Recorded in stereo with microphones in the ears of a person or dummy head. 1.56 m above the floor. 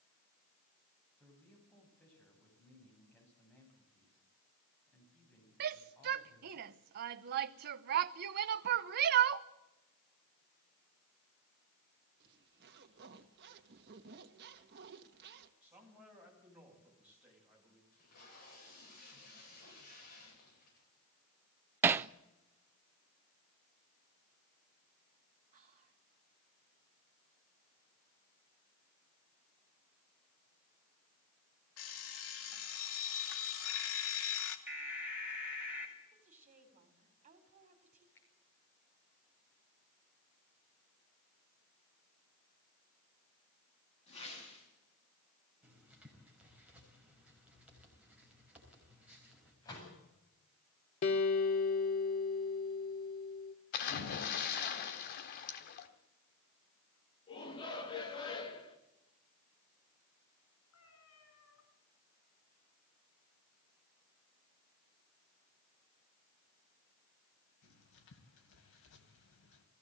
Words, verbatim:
So Leopold Fischer was leaning against the mantelpiece and heaving with all Mister his... Penis, I'd like to wrap you in a burrito! Somewhere at the north of the state, I believe. It's a shade longer. I will pour out the tea.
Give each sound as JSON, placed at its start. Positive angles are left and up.
{"t": 1.2, "sound": "a man speaking", "side_deg": 10, "distance_m": 9.0}
{"t": 5.6, "sound": "a shout", "side_deg": -50, "distance_m": 1.0}
{"t": 12.2, "sound": "a zipper", "side_deg": -60, "distance_m": 1.7}
{"t": 15.6, "sound": "a man speaking", "side_deg": -10, "distance_m": 8.0}
{"t": 17.9, "sound": "tape being pulled", "side_deg": 50, "distance_m": 9.0}
{"t": 21.8, "sound": "hammering", "side_deg": -20, "distance_m": 0.5}
{"t": 25.5, "sound": "whispering", "side_deg": -40, "distance_m": 2.5}
{"t": 31.8, "sound": "an alarm clock", "side_deg": 75, "distance_m": 2.5}
{"t": 34.7, "sound": "an alarm", "side_deg": -10, "distance_m": 5.5}
{"t": 36.1, "sound": "a woman speaking", "side_deg": -35, "distance_m": 4.5}
{"t": 38.1, "sound": "a finger snap", "side_deg": 15, "distance_m": 5.0}
{"t": 44.1, "sound": "a whoosh", "side_deg": 30, "distance_m": 8.0}
{"t": 45.6, "sound": "writing", "side_deg": -5, "distance_m": 5.0}
{"t": 49.6, "sound": "a door slam", "side_deg": 20, "distance_m": 9.0}
{"t": 51.0, "sound": "a guitar", "side_deg": 30, "distance_m": 1.3}
{"t": 53.7, "sound": "a splash", "side_deg": 50, "distance_m": 2.5}
{"t": 57.3, "sound": "a shout", "side_deg": 30, "distance_m": 3.0}
{"t": 60.7, "sound": "a cat meowing", "side_deg": 80, "distance_m": 8.0}
{"t": 67.6, "sound": "writing", "side_deg": 55, "distance_m": 2.5}